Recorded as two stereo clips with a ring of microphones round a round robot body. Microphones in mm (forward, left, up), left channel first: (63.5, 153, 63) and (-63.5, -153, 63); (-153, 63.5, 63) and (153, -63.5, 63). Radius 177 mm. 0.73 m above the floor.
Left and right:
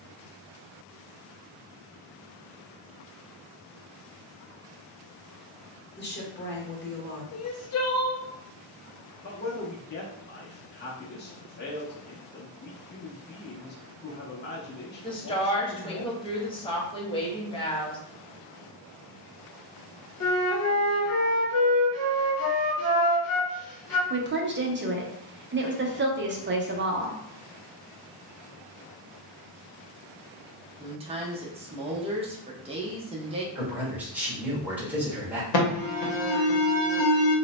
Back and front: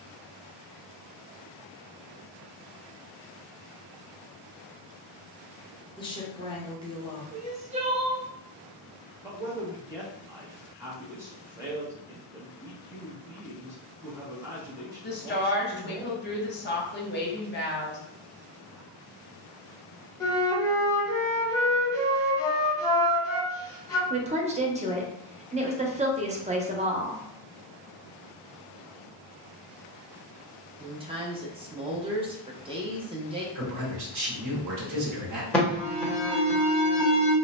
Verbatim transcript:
The ship rang with the alarm. Please don't! But whether we get life, happiness, and fail to make them, we human beings who have imagination... The stars twinkle through the softly waving boughs. We plunged into it, and it was the filthiest place of all. Sometimes it smolders for days and days. Her brothers, she knew, were to visit her that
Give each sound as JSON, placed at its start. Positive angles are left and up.
{"t": 6.0, "sound": "a woman speaking", "azimuth_deg": 90, "distance_m": 1.0}
{"t": 7.3, "sound": "crying", "azimuth_deg": 40, "distance_m": 0.5}
{"t": 9.2, "sound": "a man speaking", "azimuth_deg": 50, "distance_m": 0.7}
{"t": 15.0, "sound": "a woman speaking", "azimuth_deg": 130, "distance_m": 0.9}
{"t": 20.2, "sound": "a flute", "azimuth_deg": 80, "distance_m": 1.1}
{"t": 24.1, "sound": "a woman speaking", "azimuth_deg": -80, "distance_m": 0.6}
{"t": 30.8, "sound": "a woman speaking", "azimuth_deg": -70, "distance_m": 0.6}
{"t": 33.5, "sound": "a man speaking", "azimuth_deg": -30, "distance_m": 1.2}
{"t": 35.5, "sound": "an alarm", "azimuth_deg": 70, "distance_m": 0.8}